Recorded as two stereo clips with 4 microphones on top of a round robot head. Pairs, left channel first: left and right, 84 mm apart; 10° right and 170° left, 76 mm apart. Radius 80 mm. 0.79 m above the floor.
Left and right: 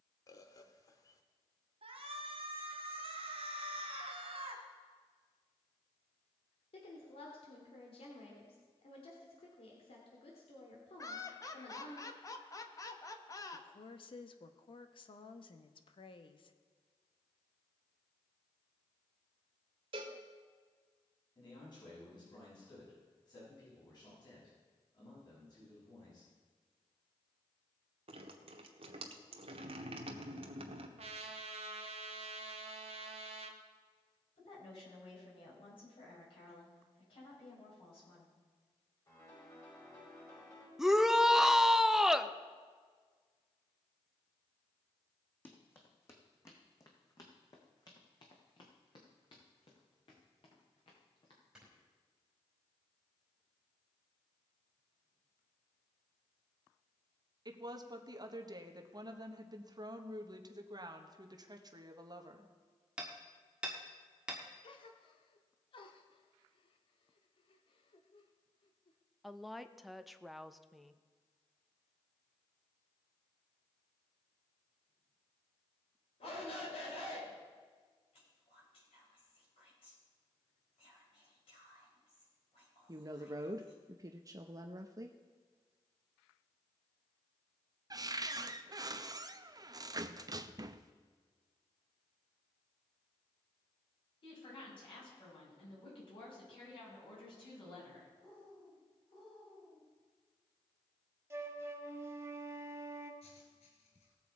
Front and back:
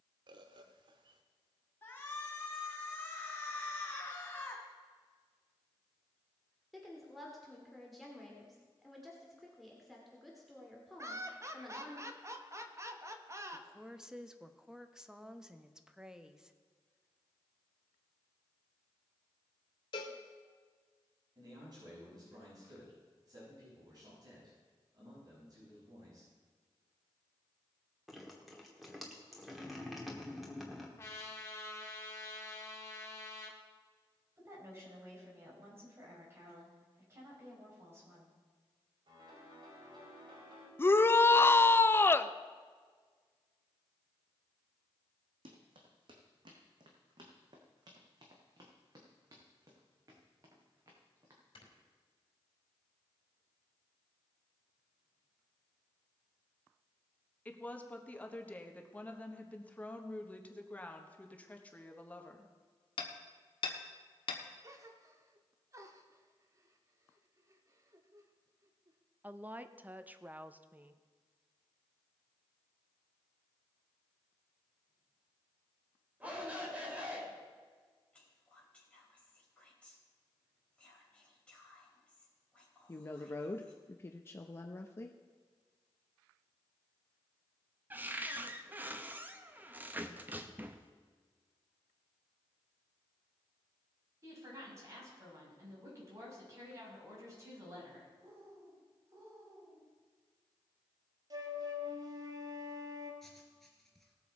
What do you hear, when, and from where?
0.3 s a bird: 145° left, 0.9 m
1.8 s a shout: 80° right, 2.5 m
6.7 s a woman speaking: 80° left, 2 m
11.0 s laughter: 125° left, 1.5 m
13.5 s a woman speaking: 85° left, 1.0 m
19.9 s a cowbell: 50° right, 1.3 m
21.4 s a man speaking: 130° left, 6.5 m
28.1 s dripping: 105° right, 1.1 m
31.0 s a trumpet: 80° right, 0.8 m
34.4 s a woman speaking: 110° left, 5.5 m
39.1 s a piano: 140° left, 4.5 m
40.8 s a shout: 10° right, 0.6 m
45.5 s running footsteps: 160° left, 2.5 m; by 51.4 s 115° left, 4.5 m
51.5 s snoring: 5° right, 2.5 m
57.5 s a woman speaking: 75° right, 1.2 m
63.0 s hammering: 10° right, 1.2 m
64.6 s a gasp: 115° left, 1.2 m
69.2 s a woman speaking: 175° right, 0.7 m
76.2 s a shout: 95° left, 4 m
78.1 s whispering: 65° left, 5 m
82.9 s a woman speaking: 60° right, 0.6 m
87.9 s a cupboard door: 125° right, 0.7 m
94.2 s a woman speaking: 115° left, 5.5 m
98.2 s a bird: 115° left, 3.5 m
101.3 s a flute: 150° right, 1.5 m
103.2 s writing: 75° left, 2.5 m